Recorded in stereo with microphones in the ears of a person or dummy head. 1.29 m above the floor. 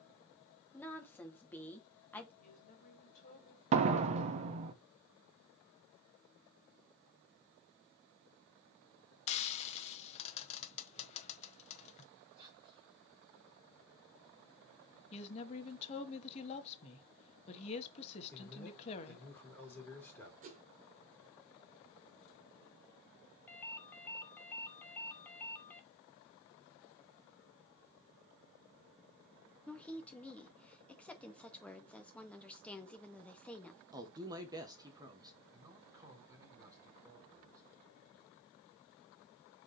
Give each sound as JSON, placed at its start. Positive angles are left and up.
{"t": 0.7, "sound": "a woman speaking", "side_deg": 15, "distance_m": 2.5}
{"t": 2.4, "sound": "a woman speaking", "side_deg": 50, "distance_m": 3.5}
{"t": 3.7, "sound": "a door slam", "side_deg": -35, "distance_m": 0.9}
{"t": 9.3, "sound": "frying", "side_deg": 35, "distance_m": 1.5}
{"t": 12.4, "sound": "whispering", "side_deg": -25, "distance_m": 3.5}
{"t": 15.1, "sound": "a woman speaking", "side_deg": 35, "distance_m": 1.5}
{"t": 18.3, "sound": "a man speaking", "side_deg": 10, "distance_m": 3.0}
{"t": 20.4, "sound": "a whoosh", "side_deg": -40, "distance_m": 1.2}
{"t": 23.5, "sound": "a ringtone", "side_deg": 15, "distance_m": 0.9}
{"t": 29.7, "sound": "a woman speaking", "side_deg": 10, "distance_m": 1.7}
{"t": 33.9, "sound": "a woman speaking", "side_deg": -20, "distance_m": 1.6}
{"t": 35.5, "sound": "a man speaking", "side_deg": -15, "distance_m": 4.0}